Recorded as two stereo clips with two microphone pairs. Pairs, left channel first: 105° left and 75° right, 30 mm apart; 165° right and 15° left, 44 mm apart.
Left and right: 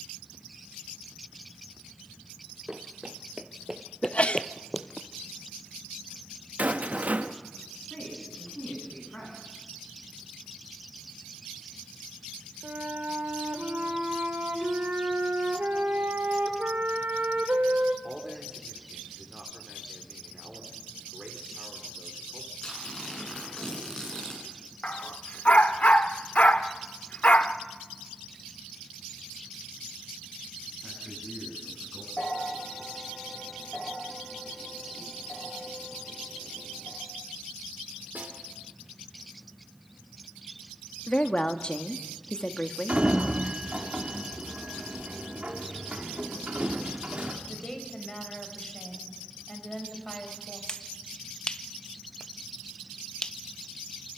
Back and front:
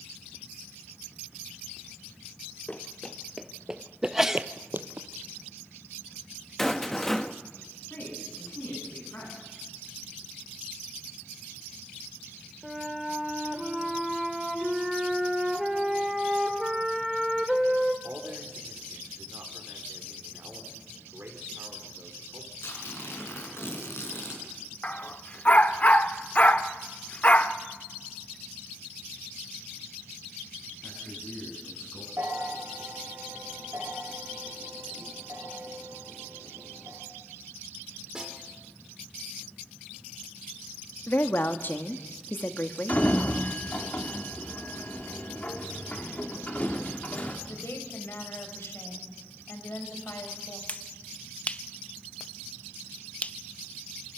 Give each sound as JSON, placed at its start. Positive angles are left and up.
{"t": 2.7, "sound": "running footsteps", "azimuth_deg": -130, "distance_m": 1.0}
{"t": 4.0, "sound": "a sneeze", "azimuth_deg": 95, "distance_m": 0.7}
{"t": 6.6, "sound": "a rattle", "azimuth_deg": -90, "distance_m": 0.9}
{"t": 7.9, "sound": "a man speaking", "azimuth_deg": 155, "distance_m": 9.0}
{"t": 12.6, "sound": "a flute", "azimuth_deg": -75, "distance_m": 2.5}
{"t": 18.0, "sound": "a man speaking", "azimuth_deg": 0, "distance_m": 3.0}
{"t": 22.6, "sound": "tearing paper", "azimuth_deg": 175, "distance_m": 6.0}
{"t": 24.8, "sound": "a dog barking", "azimuth_deg": 145, "distance_m": 0.8}
{"t": 30.8, "sound": "a man speaking", "azimuth_deg": -140, "distance_m": 8.5}
{"t": 32.2, "sound": "a bell", "azimuth_deg": 45, "distance_m": 5.0}
{"t": 38.1, "sound": "a snare drum", "azimuth_deg": -65, "distance_m": 3.0}
{"t": 41.1, "sound": "a woman speaking", "azimuth_deg": 160, "distance_m": 1.3}
{"t": 42.9, "sound": "a sliding door", "azimuth_deg": -115, "distance_m": 2.5}
{"t": 47.5, "sound": "a woman speaking", "azimuth_deg": 180, "distance_m": 3.5}
{"t": 50.7, "sound": "a finger snap", "azimuth_deg": 160, "distance_m": 0.6}